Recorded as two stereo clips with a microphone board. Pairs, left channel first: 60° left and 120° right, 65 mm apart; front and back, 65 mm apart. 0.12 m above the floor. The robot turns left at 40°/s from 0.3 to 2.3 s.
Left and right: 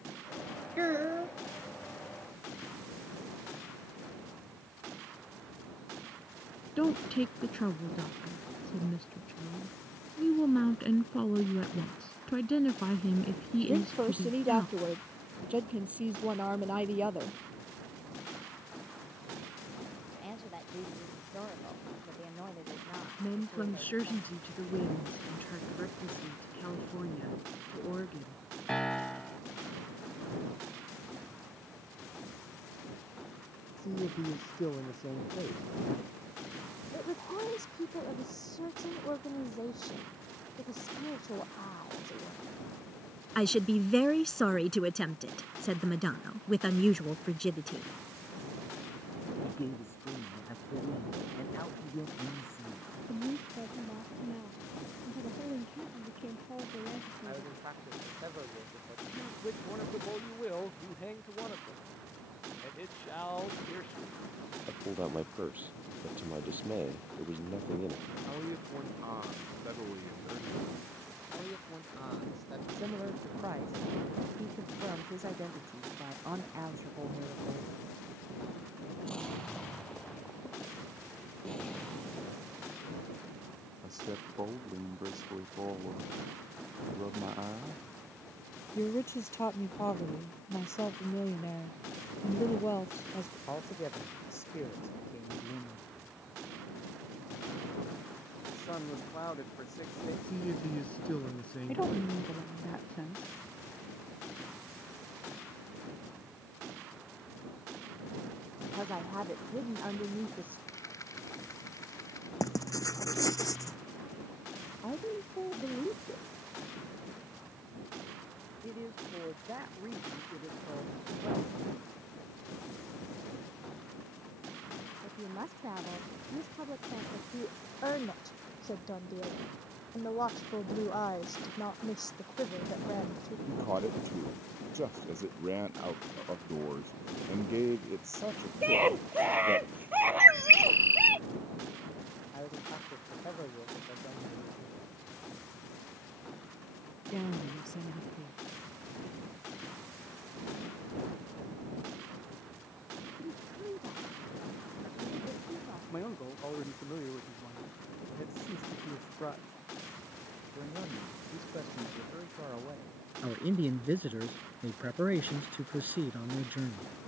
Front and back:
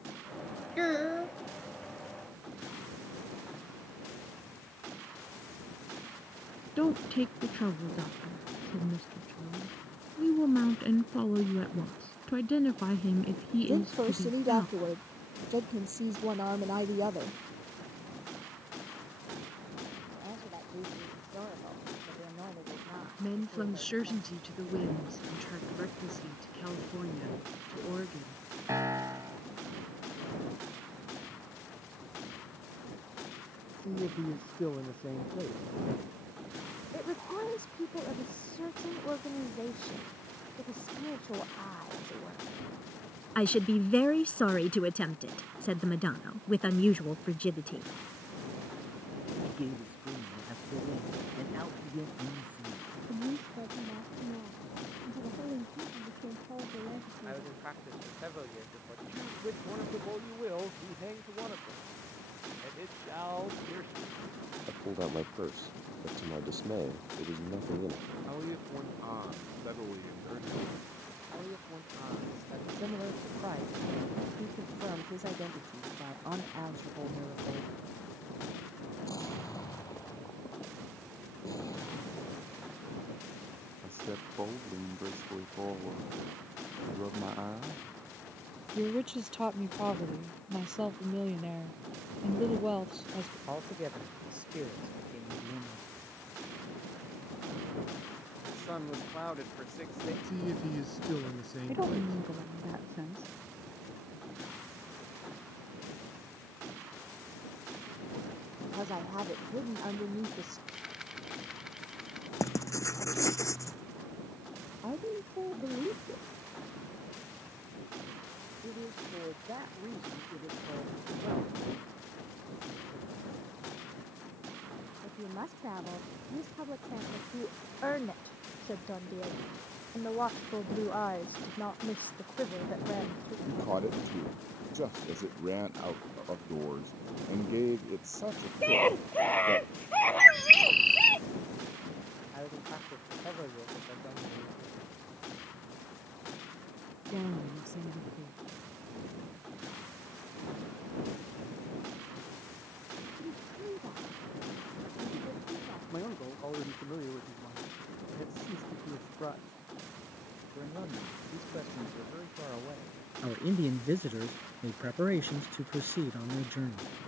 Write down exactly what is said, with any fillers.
Ừm. "Don't take the trouble, doctor," said Mister Toad. "We will mount and follow you at once, to identify him if he Drink is to first and be eat found." afterward. Judkins seized one arm and I the other. To answer that duty is historical, but the Anointed is not. Men flung certainty to the winds and tracked recklessly to California, to Oregon. See if he is still in the same place. It requires people of a certain organization, with a spiritual eye, as it were. "I should be very sorry to attempt it," said the Madonna, with unusual frigidity. He gave a scream as of the wind, and out he went unseen. The news spread from mouth to mouth, until the whole encampment became horribly agitated. I was in practice for several years before. Choose which one of the bull you will, you hang to one of them, and it shall pierce you. I pulled out my purse, but to my dismay, there was nothing in it. Eliot went on, steadily and earnestly. Eliot went on, steadily. Similar to Christ, he confirmed his identity by unanswerable miracles. I stepped boldly and briskly forward. I rubbed my eyes. Your riches taught me poverty, myself a millionaire, and little wealth has... Altogether, his spirits became gloomy. The sun was clouded for six days. See if he is still in the same place. I don't mean it along that sense. Because I have it hidden underneath the... I really fully believed it. It is for that reason it is called wealth. If you must travel, use public transport to earn it, said Don Diego. And the watchful blue eyes did not miss the quiver that ran through. He caught it too, just as it ran out of doors, and gave it such a kick that... I was in practice for several years before joining the Navy. Down in Yosemite Creek. It is true that... Look at this seesaw. My uncle, already familiar with his mind, had ceased to feel surprised. For in London, these questions were very far away. Our Indian visitors made preparations to proceed on their journey.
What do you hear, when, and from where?
0.8 s a child speaking: 80° right; by 1.4 s 105° right
6.8 s a woman speaking: 15° left
13.7 s a woman speaking: 175° left
20.1 s a woman speaking: 155° left
23.2 s a woman speaking: 75° left
28.7 s a piano: 140° left
33.8 s a man speaking: 70° left
36.9 s a woman speaking: 70° left
43.4 s a woman speaking: 15° right
49.4 s a man speaking: 115° left
53.1 s a woman speaking: 170° left
57.2 s a man speaking: 110° right
59.1 s a man speaking: 130° left
64.6 s a man speaking: straight behind
68.3 s a man speaking: 150° right
71.3 s a man speaking: 150° left
72.7 s a woman speaking: 155° right
79.0 s an explosion: 15° right
83.8 s a man speaking: 125° right
88.8 s a woman speaking: 100° left
93.5 s a man speaking: 110° left
98.5 s a man speaking: 85° left
100.2 s a man speaking: 90° left
101.7 s a woman speaking: 130° left
108.6 s a woman speaking: straight behind
110.7 s a camera shutter: 100° left
112.4 s writing: 35° left
114.8 s a woman speaking: 125° left
118.6 s a man speaking: 165° right
125.0 s a woman speaking: 150° right
127.3 s a woman speaking: 65° left
133.5 s a man speaking: 155° right
138.6 s a scream: 60° right
140.2 s a bird: 90° right
142.3 s a man speaking: 70° left
147.1 s a woman speaking: 140° left
153.2 s a woman speaking: 160° right
155.9 s a man speaking: 15° left
160.6 s a man speaking: 145° right
163.2 s a man speaking: 160° right